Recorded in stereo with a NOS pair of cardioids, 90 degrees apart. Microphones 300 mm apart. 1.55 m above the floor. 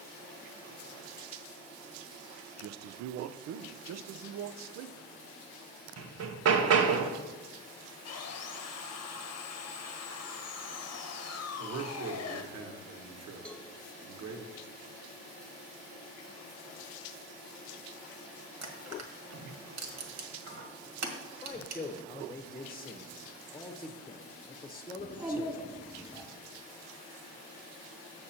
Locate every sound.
2.6 s a man speaking: 60° right, 0.6 m
6.0 s hammering: 55° right, 0.9 m
8.1 s sawing: 60° left, 1.0 m
11.6 s a man speaking: 55° right, 1.3 m
13.4 s a cowbell: 5° left, 0.9 m
18.6 s crushing: 60° right, 1.5 m
21.4 s a man speaking: 15° left, 1.0 m
25.0 s a child speaking: 5° right, 1.8 m